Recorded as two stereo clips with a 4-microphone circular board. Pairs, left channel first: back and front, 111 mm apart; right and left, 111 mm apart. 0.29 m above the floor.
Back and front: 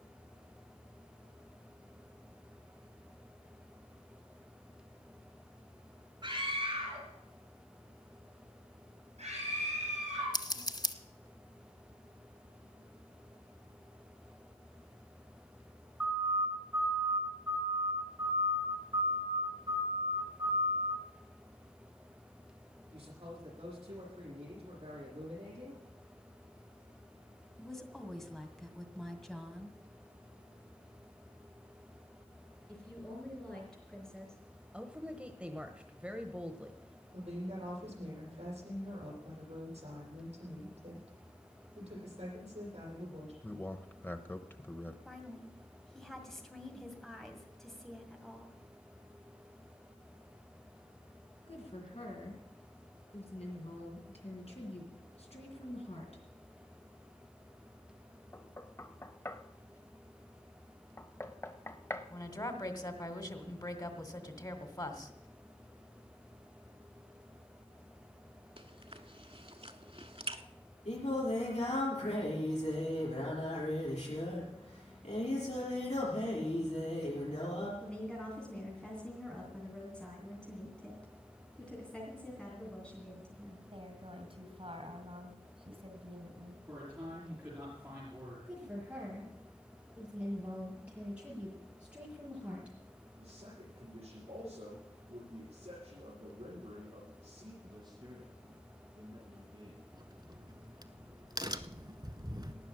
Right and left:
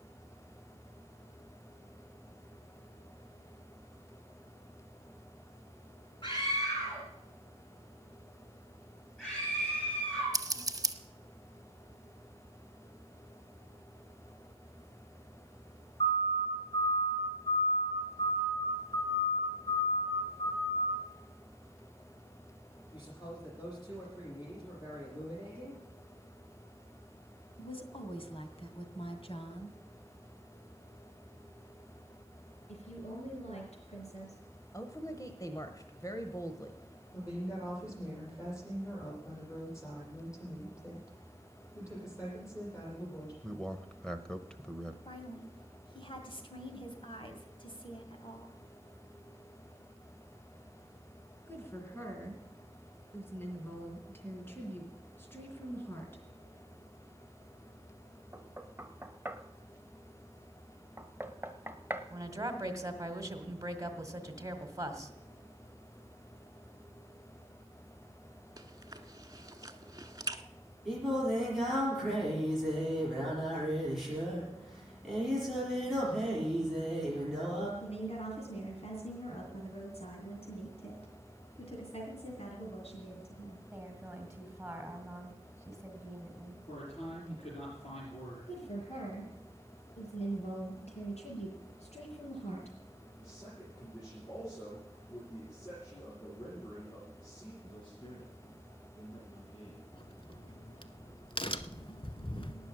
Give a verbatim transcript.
Suppose that those two or three meetings were very illuminating? It was always like that with my John. If you only liked, Princess. Out from the gate they marched, very boldly. The Dean got off his mare, fastening her up by the roadside, went to meet Tate, who took a second sip out of the bush. We walked back up to the river. Finally, he had to strain his eyes to see it at all. Good for her. Listening home, tell tribute straight from the heart. When a drought breaks up, I wish it wouldn't break up with such a terrible fuss. People think I'm crazy, but I'm not really sure. And it's a little hazy, you know. The man got off his mare, fastening her up on the roadside, went to meet Tate. He took a second sip out of the bush and looked at him. They are going too far, Armand, she said vehemently. For a time, he could not find words. Good for her. Listening home, tell tribute straight from the heart. The second condition also, with the exception of the rendering of the sequence student.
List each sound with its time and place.
6.2 s a scream: 45° right, 3.5 m; by 10.2 s 10° right, 7.5 m
10.3 s scissors: 135° left, 0.8 m
16.0 s a siren: 75° right, 3 m; by 20.9 s 45° right, 5.5 m
22.9 s a man speaking: 40° right, 10 m
27.6 s a woman speaking: 95° right, 1.9 m
32.7 s a woman speaking: 95° right, 4.5 m
34.7 s a woman speaking: 70° right, 1.0 m
37.1 s a woman speaking: 30° right, 9.5 m
43.4 s a man speaking: 160° right, 0.9 m
45.0 s a woman speaking: 95° right, 2 m
51.5 s a woman speaking: 160° right, 4 m
58.3 s knocking: 140° left, 0.8 m
62.1 s a woman speaking: 140° left, 1.7 m
68.6 s chewing: 35° left, 0.8 m
70.8 s singing: straight behind, 6.5 m
77.8 s a woman speaking: 100° right, 3 m
83.7 s a woman speaking: 5° left, 2.5 m
86.7 s a man speaking: 70° right, 5.5 m
88.5 s a woman speaking: 75° right, 5 m
93.2 s a man speaking: 35° right, 8.5 m
97.6 s a man speaking: 50° right, 3.5 m
99.9 s a crack: 50° right, 0.7 m